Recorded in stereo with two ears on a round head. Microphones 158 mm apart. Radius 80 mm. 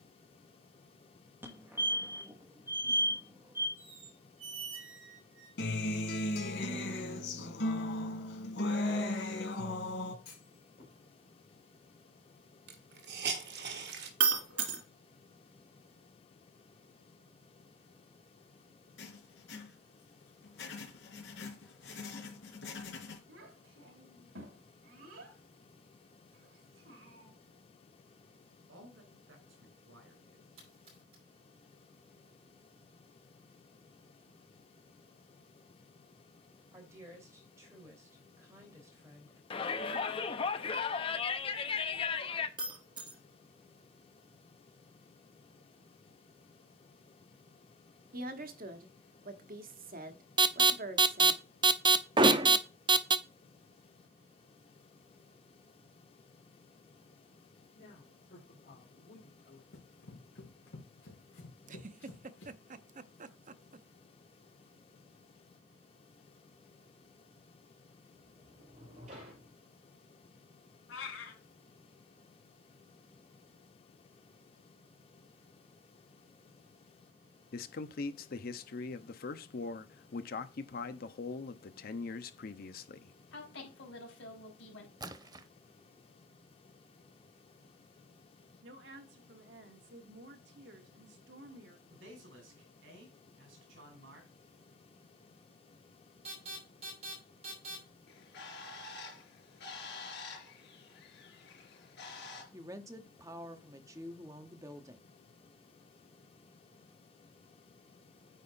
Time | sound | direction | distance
1.4 | a fire alarm | 10° right (ahead or behind) | 1.3 m
3.8 | a squeak | 80° right | 4 m
5.6 | a guitar | 75° left (ahead or behind) | 1.8 m
10.2 | a clunk | 55° left (ahead or behind) | 3 m
12.7 | a hiss | 70° right (ahead or behind) | 1.5 m
14.2 | breaking glass | 75° right (ahead or behind) | 1.9 m
19.0 | writing | 80° left | 3 m
23.3 | a child speaking | 75° right (ahead or behind) | 2.5 m
28.7 | a man speaking | 80° right | 3.5 m
30.6 | a splash | 35° right (ahead or behind) | 5 m
36.7 | a woman speaking | 15° right (ahead or behind) | 3 m
39.5 | a shout | 30° left (ahead or behind) | 0.8 m
42.6 | breaking glass | 25° right (ahead or behind) | 1.4 m
48.1 | a woman speaking | 55° right (ahead or behind) | 1.2 m
50.4 | an alarm | 25° right (ahead or behind) | 0.6 m
52.2 | hammering | 25° right (ahead or behind) | 0.6 m
57.8 | a woman speaking | 60° left (ahead or behind) | 2.5 m
59.7 | running footsteps | 65° left (ahead or behind) | 2.5 m
61.7 | a giggle | 45° right (ahead or behind) | 0.6 m
68.1 | a sliding door | 40° right (ahead or behind) | 5 m
70.9 | a cat meowing | 85° left | 3.5 m
77.5 | a man speaking | 55° left (ahead or behind) | 0.8 m
83.3 | a woman speaking | 75° left (ahead or behind) | 4 m
85.0 | a splash | 20° right (ahead or behind) | 0.5 m
88.6 | a woman speaking | 65° right (ahead or behind) | 1.6 m
91.9 | a man speaking | 75° right (ahead or behind) | 4 m
96.2 | an alarm | 35° right (ahead or behind) | 3.5 m
98.1 | a bird | 70° left (ahead or behind) | 4 m
102.5 | a woman speaking | 15° right (ahead or behind) | 0.9 m